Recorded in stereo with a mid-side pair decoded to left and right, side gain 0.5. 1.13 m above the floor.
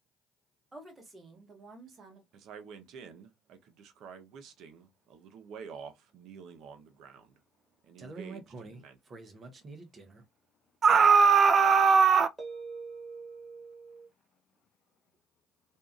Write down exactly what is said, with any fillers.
Over the scene, the warm sun of... As I went in, I could descry Wisting a little way off, kneeling on the ground. And tethering my pony for his much-needed dinner. Ah!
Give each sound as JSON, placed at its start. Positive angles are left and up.
{"t": 0.7, "sound": "a woman speaking", "azimuth_deg": -20, "distance_m": 1.5}
{"t": 2.3, "sound": "a man speaking", "azimuth_deg": -70, "distance_m": 0.7}
{"t": 8.0, "sound": "a man speaking", "azimuth_deg": -40, "distance_m": 0.8}
{"t": 10.8, "sound": "a scream", "azimuth_deg": -45, "distance_m": 0.5}
{"t": 12.4, "sound": "a bell", "azimuth_deg": -15, "distance_m": 1.4}